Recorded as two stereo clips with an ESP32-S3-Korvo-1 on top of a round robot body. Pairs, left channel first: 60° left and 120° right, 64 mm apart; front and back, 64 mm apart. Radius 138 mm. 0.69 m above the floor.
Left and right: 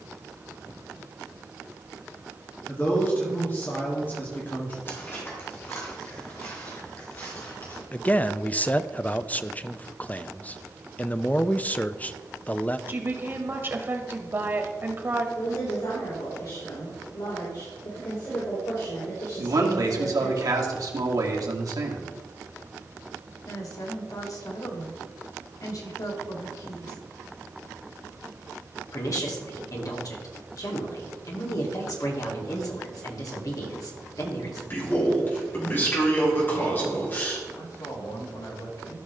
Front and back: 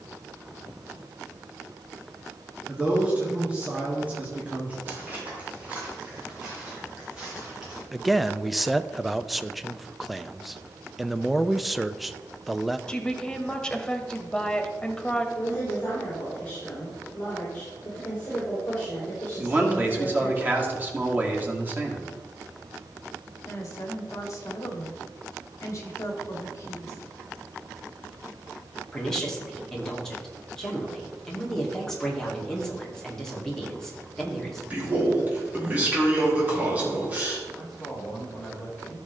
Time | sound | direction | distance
2.7 | a man speaking | 115° left | 2 m
4.9 | footsteps | 115° left | 2 m
7.9 | a man speaking | 95° left | 0.5 m
12.9 | a woman speaking | 75° right | 1.5 m
15.3 | a woman speaking | 60° left | 3.5 m
19.4 | a man speaking | 120° right | 2 m
23.5 | a woman speaking | 35° left | 2.0 m
28.9 | a woman speaking | 80° left | 2.5 m
34.7 | a man speaking | 120° left | 3.5 m
37.6 | a man speaking | 80° left | 4.5 m